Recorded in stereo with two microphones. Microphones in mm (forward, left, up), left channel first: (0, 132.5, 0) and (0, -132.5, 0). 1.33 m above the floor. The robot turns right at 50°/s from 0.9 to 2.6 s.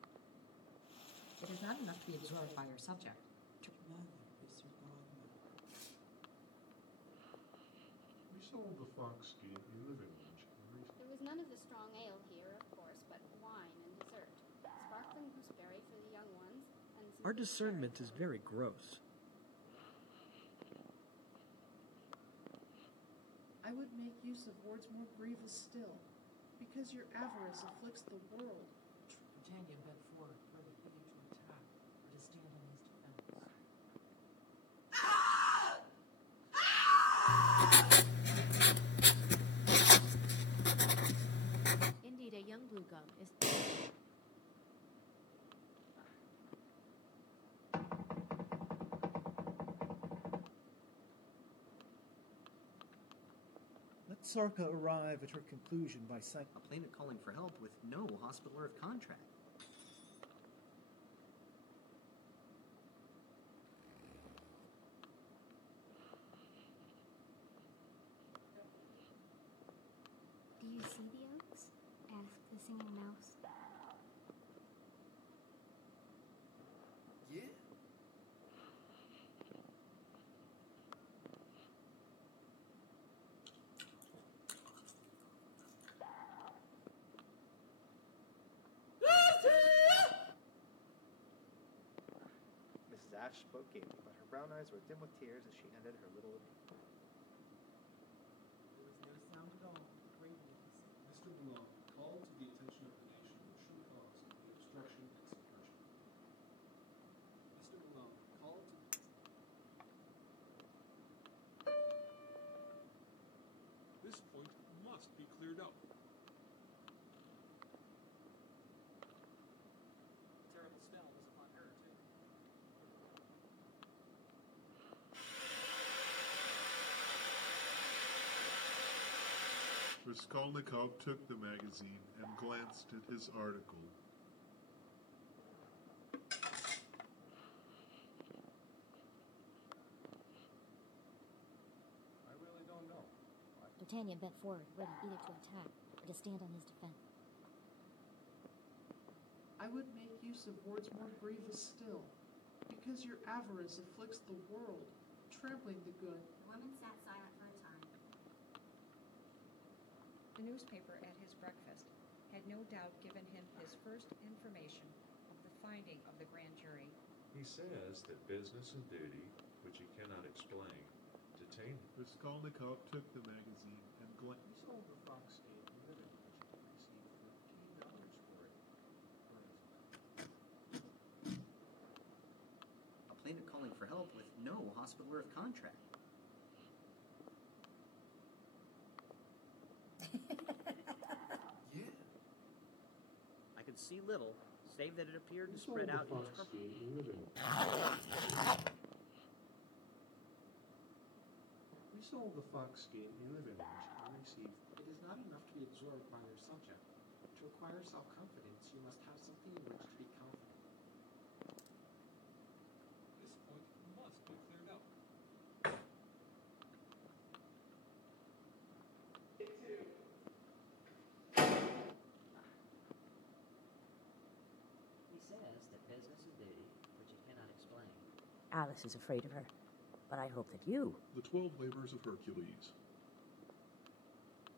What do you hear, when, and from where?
1.4 s a man speaking: 40° left, 2.5 m; by 3.7 s 100° left, 2.5 m
3.8 s a woman speaking: 25° right (ahead or behind), 4.5 m
5.7 s tearing paper: 65° right (ahead or behind), 6 m
8.3 s a man speaking: 75° right (ahead or behind), 6.5 m
11.0 s a woman speaking: 20° left (ahead or behind), 2 m
17.2 s a man speaking: 55° right (ahead or behind), 0.5 m
23.6 s a woman speaking: 45° right (ahead or behind), 2.5 m
29.3 s a woman speaking: 80° right, 4.5 m
34.9 s a scream: 60° right (ahead or behind), 10 m
37.3 s writing: 40° left (ahead or behind), 0.7 m
42.0 s a woman speaking: centre (ahead or behind), 1.4 m
43.4 s a pop: 30° right (ahead or behind), 1.5 m
47.7 s knocking: 10° right (ahead or behind), 2.5 m
54.1 s a man speaking: 35° right (ahead or behind), 1.1 m
56.5 s a man speaking: 75° left (ahead or behind), 1.3 m
59.6 s cutlery clinking: 55° right (ahead or behind), 7.5 m
63.6 s a zipper: 30° right (ahead or behind), 5 m
68.5 s a drawer: 60° right (ahead or behind), 2 m
70.6 s a woman speaking: 75° left (ahead or behind), 1.1 m
77.2 s a man speaking: 40° right (ahead or behind), 3.5 m
83.5 s chewing: 65° right (ahead or behind), 4.5 m
89.0 s a scream: 60° left (ahead or behind), 0.8 m
92.9 s a man speaking: centre (ahead or behind), 2 m
98.8 s a woman speaking: 60° right (ahead or behind), 4.5 m
101.0 s a man speaking: 55° right (ahead or behind), 6.5 m
107.5 s a man speaking: 90° right, 3.5 m
108.9 s a clink: 5° right (ahead or behind), 0.6 m
111.7 s a piano: 65° left (ahead or behind), 1.7 m
114.0 s a man speaking: 60° left (ahead or behind), 1.6 m
120.4 s a man speaking: 65° right (ahead or behind), 5 m
125.1 s a drill: 45° right (ahead or behind), 2.5 m
130.1 s a man speaking: 70° right (ahead or behind), 1.8 m
136.1 s crumpling: 45° left (ahead or behind), 0.8 m
142.2 s a man speaking: 15° left (ahead or behind), 2.5 m
143.8 s a woman speaking: 20° right (ahead or behind), 0.6 m
149.6 s a woman speaking: 5° right (ahead or behind), 4 m
156.4 s a woman speaking: 70° right (ahead or behind), 8 m
160.4 s a woman speaking: 35° left (ahead or behind), 1.9 m
167.3 s a man speaking: 45° right (ahead or behind), 3.5 m
172.0 s a man speaking: 70° right (ahead or behind), 1.1 m
174.4 s a man speaking: 70° right (ahead or behind), 7.5 m
179.9 s tape being pulled: 55° left (ahead or behind), 2 m
183.1 s a man speaking: 70° right (ahead or behind), 2 m
190.0 s a giggle: 10° right (ahead or behind), 1.9 m
191.6 s a man speaking: 85° right, 5.5 m
193.6 s a man speaking: 60° left (ahead or behind), 0.7 m
195.5 s a man speaking: 15° right (ahead or behind), 4 m
197.4 s a zipper: 15° left (ahead or behind), 0.5 m
201.9 s a man speaking: 70° right (ahead or behind), 4 m
204.8 s a man speaking: 65° right (ahead or behind), 2.5 m
211.6 s a pop: 50° left (ahead or behind), 1.8 m
213.2 s a man speaking: 25° right (ahead or behind), 8.5 m
215.6 s a door slam: 45° right (ahead or behind), 4.5 m
219.4 s a door slam: 30° right (ahead or behind), 2.5 m
225.1 s a man speaking: 60° right (ahead or behind), 3 m
228.5 s a woman speaking: 10° left (ahead or behind), 0.8 m
231.1 s a man speaking: 65° left (ahead or behind), 1.5 m